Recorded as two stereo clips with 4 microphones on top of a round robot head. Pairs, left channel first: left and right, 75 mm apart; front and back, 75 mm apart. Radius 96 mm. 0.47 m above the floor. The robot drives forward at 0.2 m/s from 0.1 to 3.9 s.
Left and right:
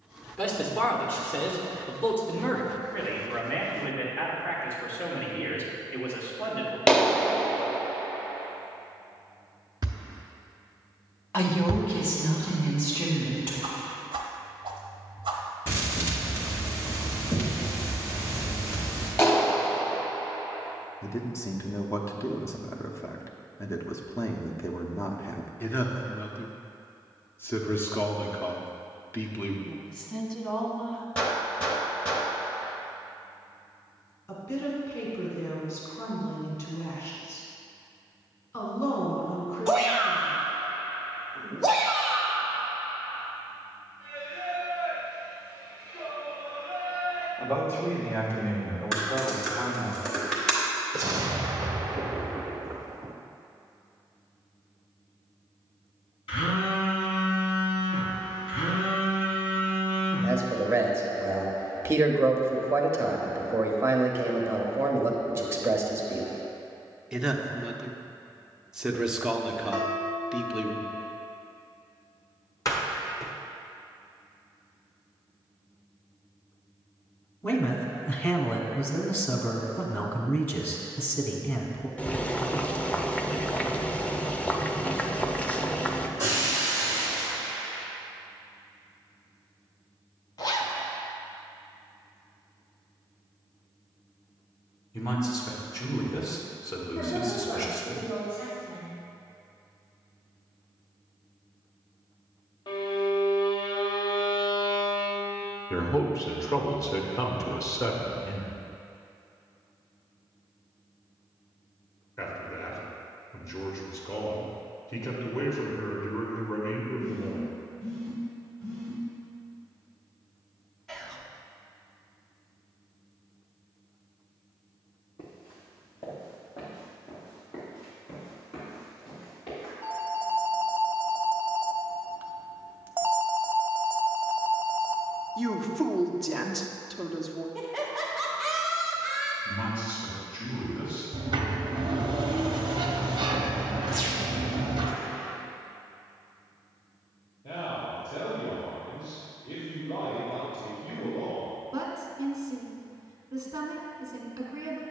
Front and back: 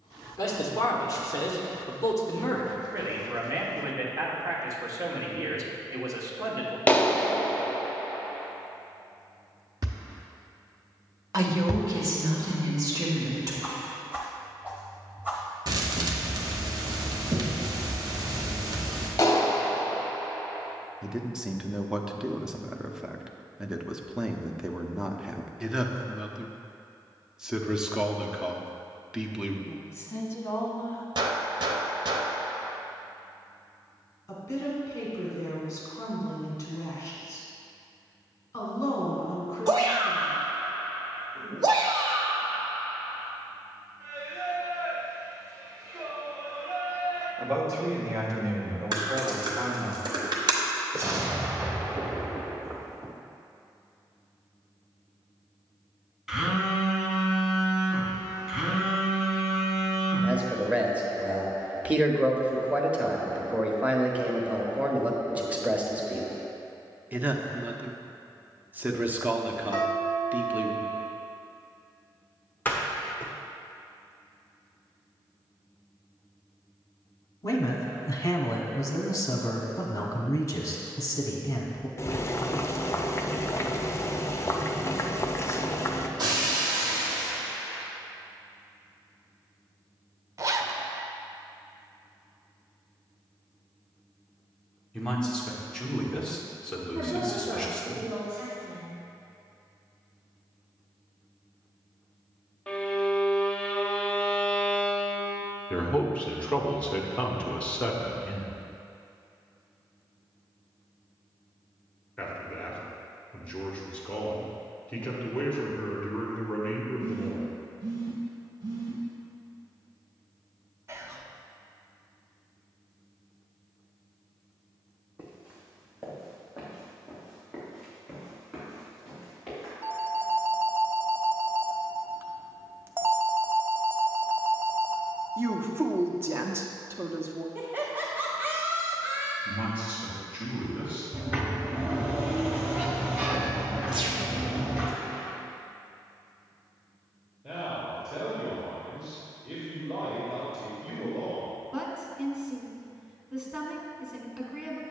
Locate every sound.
0.4 s a man speaking: 25° left, 1.6 m; by 2.7 s 40° left, 1.3 m
2.9 s a man speaking: 150° left, 1.4 m; by 6.8 s 155° left, 1.5 m
6.9 s a clap: 25° left, 0.8 m
9.8 s a thud: 140° right, 0.8 m
11.3 s a woman speaking: 150° left, 1.9 m
13.6 s a whoosh: 105° right, 0.7 m
15.7 s a thud: 155° left, 1.2 m
19.2 s a clap: 40° left, 1.2 m
21.0 s a man speaking: 105° left, 0.8 m
25.6 s a man speaking: 110° left, 0.9 m
29.6 s a woman speaking: 25° left, 1.4 m
31.1 s a gunshot: 170° left, 0.8 m
34.3 s a woman speaking: 45° left, 2 m
39.7 s a shout: 175° right, 1.6 m
44.0 s singing: 145° left, 1.9 m
47.4 s a man speaking: 150° left, 1.8 m
48.9 s typing on a keyboard: 175° left, 1.3 m
50.9 s an explosion: 130° right, 0.9 m
56.3 s a phone buzzing: 100° left, 1.4 m
60.2 s a man speaking: 120° right, 1.0 m
67.1 s a man speaking: 155° right, 0.7 m
69.7 s dishes clattering: 155° left, 2 m
72.7 s a door slam: 65° left, 1.4 m
77.4 s a man speaking: 35° left, 1.4 m
82.0 s boiling: 25° left, 0.6 m
86.2 s breaking glass: 155° left, 1.9 m
90.4 s a zipper: 135° left, 0.6 m
94.9 s a man speaking: 80° left, 1.8 m
97.0 s a woman speaking: 125° left, 2.0 m
102.7 s a violin: 80° left, 0.6 m
105.7 s a man speaking: 70° left, 1.2 m
112.2 s a man speaking: 70° left, 1.6 m
117.0 s a phone buzzing: 160° left, 2.5 m
120.9 s whispering: 170° left, 1.0 m
125.2 s footsteps: 110° left, 1.4 m; by 129.7 s 90° left, 5 m
129.8 s a phone ringing: 140° right, 0.6 m
135.4 s a woman speaking: 175° left, 0.8 m
137.6 s laughter: 175° right, 1.4 m
139.4 s a man speaking: 120° left, 2.5 m
141.1 s a sliding door: 105° right, 0.8 m
143.9 s a gunshot: 175° left, 1.1 m
147.4 s a man speaking: 100° left, 1.9 m
151.7 s a woman speaking: 105° right, 1.4 m